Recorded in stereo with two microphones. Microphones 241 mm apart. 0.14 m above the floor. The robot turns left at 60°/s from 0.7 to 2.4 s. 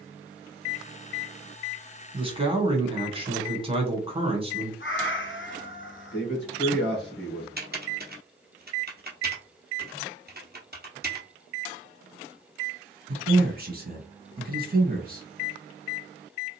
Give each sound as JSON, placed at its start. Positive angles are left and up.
{"t": 2.1, "sound": "a man speaking", "side_deg": -20, "distance_m": 1.3}
{"t": 4.8, "sound": "a cat meowing", "side_deg": 50, "distance_m": 0.9}
{"t": 6.1, "sound": "a man speaking", "side_deg": 50, "distance_m": 2.0}
{"t": 7.6, "sound": "typing on a keyboard", "side_deg": -40, "distance_m": 1.3}
{"t": 13.1, "sound": "a man speaking", "side_deg": -40, "distance_m": 1.3}